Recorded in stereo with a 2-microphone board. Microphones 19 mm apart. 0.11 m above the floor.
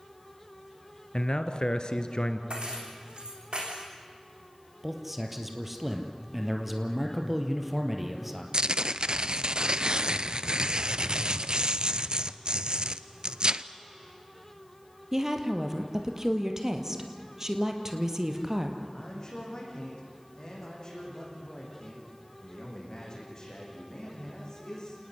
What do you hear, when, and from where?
1.1 s a man speaking: 45° left (ahead or behind), 1.7 m
2.5 s keys jangling: 60° right (ahead or behind), 4 m
4.8 s a man speaking: 15° right (ahead or behind), 2.5 m
8.5 s tearing paper: 55° right (ahead or behind), 0.6 m
15.1 s a woman speaking: 30° right (ahead or behind), 2.5 m
18.9 s a man speaking: 30° left (ahead or behind), 7.5 m